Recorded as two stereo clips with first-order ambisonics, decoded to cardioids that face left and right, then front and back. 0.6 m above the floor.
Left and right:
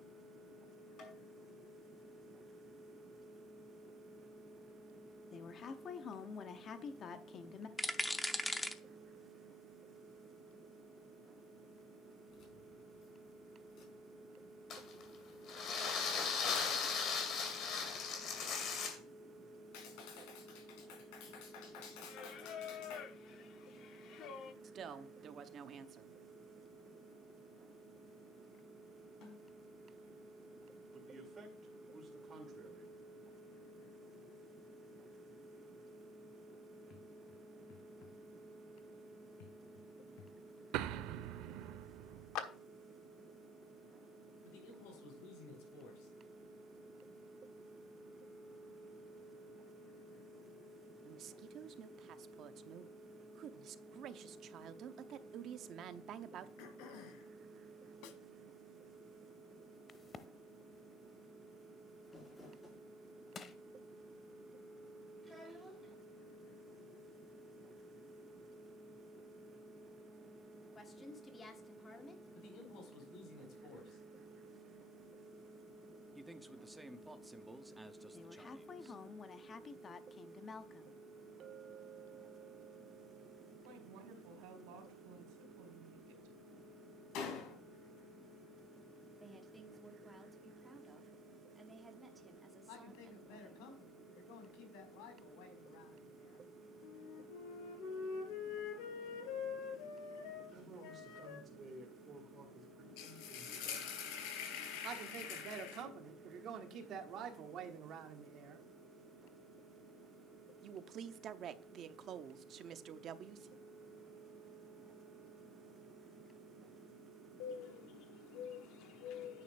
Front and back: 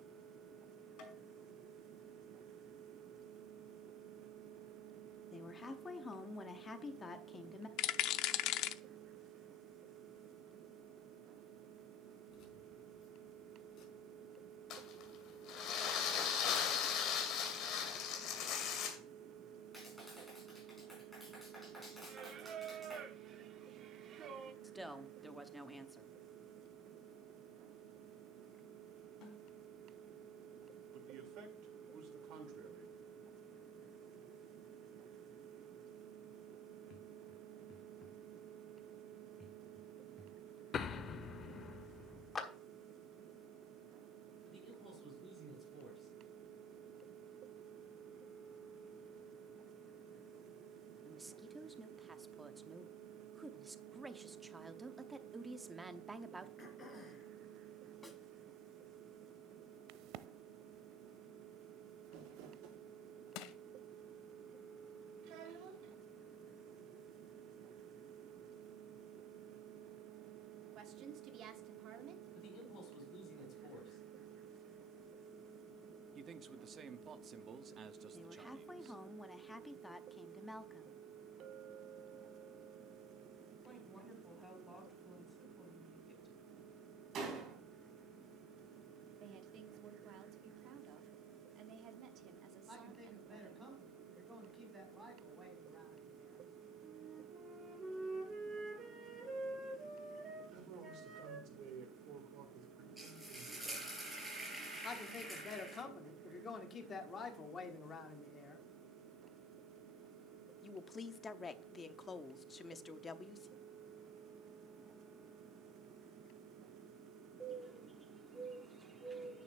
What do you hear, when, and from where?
1.0 s tapping: 40° left, 6 m
5.3 s a woman speaking: 55° left, 0.7 m
7.8 s a rattle: 5° left, 0.6 m
12.3 s keys jangling: 45° left, 4.5 m
14.7 s crumpling: 40° left, 2.5 m
19.7 s a clap: 85° left, 5.5 m
22.1 s singing: 130° left, 0.8 m
24.6 s a woman speaking: 90° right, 0.8 m
29.2 s a snare drum: 45° left, 4.5 m
30.9 s a man speaking: 155° right, 2.5 m
36.9 s footsteps: 40° left, 2.5 m; by 41.7 s 125° left, 2.5 m
40.7 s an explosion: 60° right, 0.5 m
42.4 s a clap: 70° left, 1.3 m
44.4 s a man speaking: 90° left, 7.5 m
51.0 s a woman speaking: 105° right, 0.7 m
56.6 s throat clearing: 75° left, 3 m
58.0 s a snare drum: 80° left, 1.2 m
59.9 s a crack: 160° left, 0.6 m
62.0 s crumpling: 170° left, 5 m
63.4 s crushing: 20° left, 0.8 m
65.2 s a child speaking: 175° right, 1.7 m
70.8 s a woman speaking: 160° left, 1.6 m
72.3 s a man speaking: 45° left, 4 m
76.2 s a man speaking: 165° right, 0.6 m
78.1 s a woman speaking: 75° left, 0.5 m
81.4 s a clink: 140° right, 1.2 m
83.6 s a woman speaking: 95° right, 3.5 m
87.1 s a door slam: 125° left, 4 m
89.2 s a woman speaking: 165° right, 1.1 m
92.7 s a man speaking: 100° left, 4.5 m
96.8 s a flute: 110° left, 2.5 m
100.4 s a man speaking: 155° right, 2 m
103.0 s frying: 95° left, 4.5 m
104.8 s a man speaking: 60° right, 1.4 m
110.6 s a woman speaking: 60° right, 0.7 m
117.4 s a bird: 100° left, 0.8 m